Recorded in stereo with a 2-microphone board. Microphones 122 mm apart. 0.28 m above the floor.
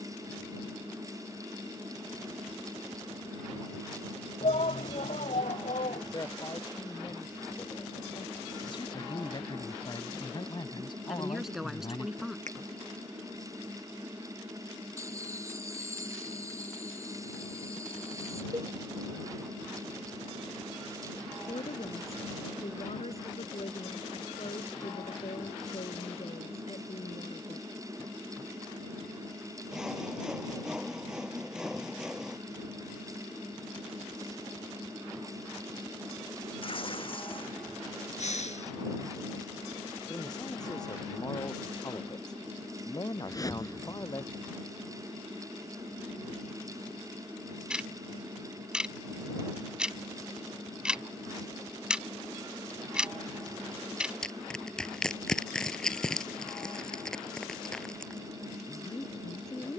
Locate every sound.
4.4 s a shout: 65° left (ahead or behind); by 6.0 s 70° left (ahead or behind)
6.1 s a man speaking: 35° left (ahead or behind)
8.7 s a man speaking: 40° left (ahead or behind)
11.1 s a woman speaking: 5° right (ahead or behind)
12.5 s a finger snap: 80° right
15.0 s laughter: 25° right (ahead or behind)
18.5 s a cowbell: 35° right (ahead or behind)
21.5 s a woman speaking: 60° left (ahead or behind)
29.7 s sawing: 5° right (ahead or behind)
36.6 s tearing paper: 45° left (ahead or behind)
38.2 s a hiss: 70° left (ahead or behind)
40.1 s a man speaking: 30° left (ahead or behind)
43.2 s a whoosh: 30° left (ahead or behind)
47.7 s ticking: 5° right (ahead or behind)
54.2 s crushing: 5° left (ahead or behind)
58.7 s a woman speaking: 30° left (ahead or behind)